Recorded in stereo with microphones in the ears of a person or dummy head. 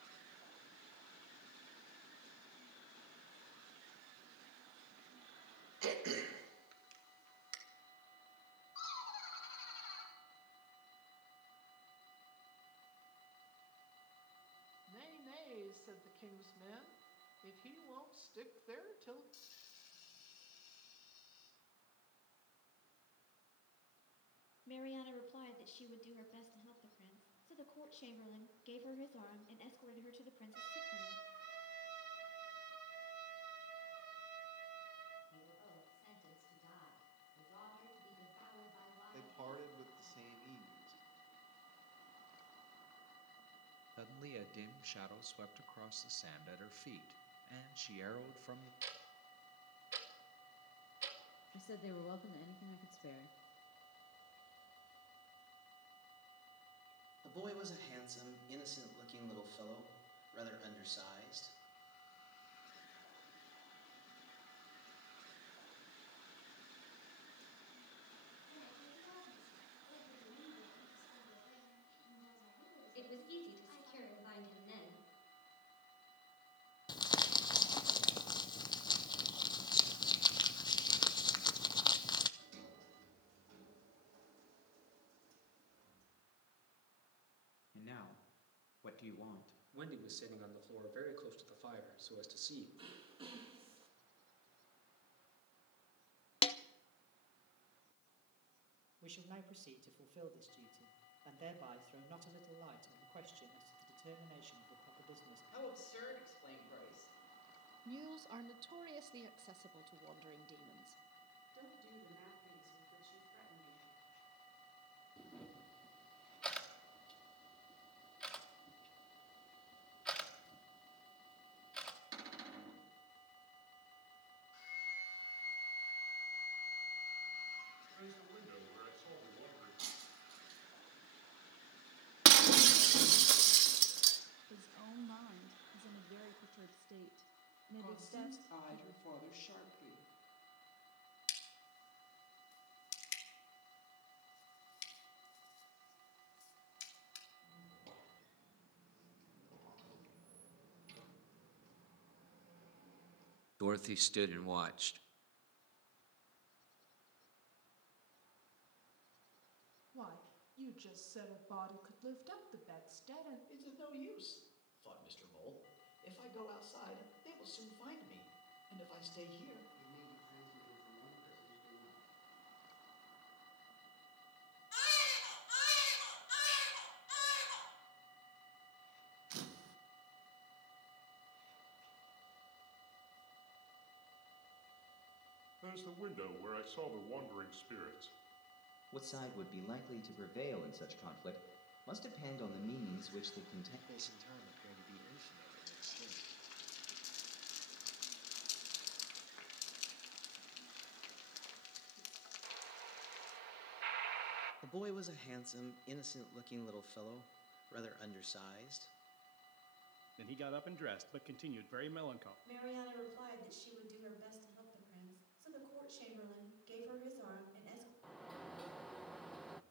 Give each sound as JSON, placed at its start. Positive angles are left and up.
{"t": 5.8, "sound": "throat clearing", "side_deg": -80, "distance_m": 2.5}
{"t": 8.8, "sound": "laughter", "side_deg": 55, "distance_m": 3.5}
{"t": 14.9, "sound": "a woman speaking", "side_deg": -10, "distance_m": 1.8}
{"t": 19.3, "sound": "a dropped coin", "side_deg": 80, "distance_m": 8.0}
{"t": 24.7, "sound": "a woman speaking", "side_deg": 40, "distance_m": 2.0}
{"t": 30.5, "sound": "a trumpet", "side_deg": -70, "distance_m": 6.5}
{"t": 35.3, "sound": "a woman speaking", "side_deg": 65, "distance_m": 7.5}
{"t": 39.1, "sound": "a man speaking", "side_deg": -40, "distance_m": 1.6}
{"t": 44.0, "sound": "a man speaking", "side_deg": -70, "distance_m": 1.0}
{"t": 48.8, "sound": "ticking", "side_deg": -10, "distance_m": 1.9}
{"t": 51.5, "sound": "a woman speaking", "side_deg": 50, "distance_m": 0.8}
{"t": 57.2, "sound": "a man speaking", "side_deg": -15, "distance_m": 4.0}
{"t": 68.5, "sound": "a woman speaking", "side_deg": 75, "distance_m": 9.0}
{"t": 73.0, "sound": "a woman speaking", "side_deg": 60, "distance_m": 6.0}
{"t": 76.9, "sound": "crumpling", "side_deg": 15, "distance_m": 0.6}
{"t": 82.4, "sound": "a sliding door", "side_deg": -80, "distance_m": 6.5}
{"t": 87.7, "sound": "a man speaking", "side_deg": 50, "distance_m": 1.3}
{"t": 89.7, "sound": "a man speaking", "side_deg": -60, "distance_m": 2.5}
{"t": 92.8, "sound": "throat clearing", "side_deg": -35, "distance_m": 2.0}
{"t": 96.4, "sound": "a snare drum", "side_deg": 20, "distance_m": 0.5}
{"t": 99.0, "sound": "a man speaking", "side_deg": -40, "distance_m": 2.5}
{"t": 105.5, "sound": "a woman speaking", "side_deg": 55, "distance_m": 6.0}
{"t": 107.8, "sound": "a woman speaking", "side_deg": -20, "distance_m": 1.2}
{"t": 111.5, "sound": "a woman speaking", "side_deg": -45, "distance_m": 4.5}
{"t": 115.2, "sound": "a camera shutter", "side_deg": 10, "distance_m": 1.6}
{"t": 122.1, "sound": "a cupboard door", "side_deg": -20, "distance_m": 4.0}
{"t": 124.5, "sound": "a flute", "side_deg": 65, "distance_m": 10.0}
{"t": 128.0, "sound": "a man speaking", "side_deg": -85, "distance_m": 8.5}
{"t": 129.8, "sound": "breaking glass", "side_deg": -65, "distance_m": 8.0}
{"t": 132.2, "sound": "breaking glass", "side_deg": -65, "distance_m": 1.3}
{"t": 134.5, "sound": "a woman speaking", "side_deg": -65, "distance_m": 0.7}
{"t": 137.8, "sound": "a woman speaking", "side_deg": 50, "distance_m": 2.5}
{"t": 141.3, "sound": "a crack", "side_deg": 65, "distance_m": 2.5}
{"t": 147.4, "sound": "a squeak", "side_deg": -55, "distance_m": 6.0}
{"t": 153.6, "sound": "a man speaking", "side_deg": -75, "distance_m": 0.7}
{"t": 159.9, "sound": "a woman speaking", "side_deg": -80, "distance_m": 1.7}
{"t": 163.5, "sound": "a man speaking", "side_deg": 35, "distance_m": 4.0}
{"t": 169.8, "sound": "a man speaking", "side_deg": 80, "distance_m": 6.5}
{"t": 174.7, "sound": "a baby crying", "side_deg": 60, "distance_m": 5.5}
{"t": 179.3, "sound": "a camera shutter", "side_deg": -70, "distance_m": 0.8}
{"t": 185.6, "sound": "a man speaking", "side_deg": -35, "distance_m": 1.9}
{"t": 188.9, "sound": "a man speaking", "side_deg": 25, "distance_m": 1.7}
{"t": 193.9, "sound": "a man speaking", "side_deg": -45, "distance_m": 1.8}
{"t": 195.7, "sound": "frying", "side_deg": 80, "distance_m": 2.0}
{"t": 202.4, "sound": "an explosion", "side_deg": -50, "distance_m": 1.7}
{"t": 204.6, "sound": "a man speaking", "side_deg": 0, "distance_m": 0.5}
{"t": 210.2, "sound": "a man speaking", "side_deg": -65, "distance_m": 0.6}
{"t": 212.4, "sound": "a woman speaking", "side_deg": -75, "distance_m": 7.5}
{"t": 218.0, "sound": "a sliding door", "side_deg": 5, "distance_m": 0.7}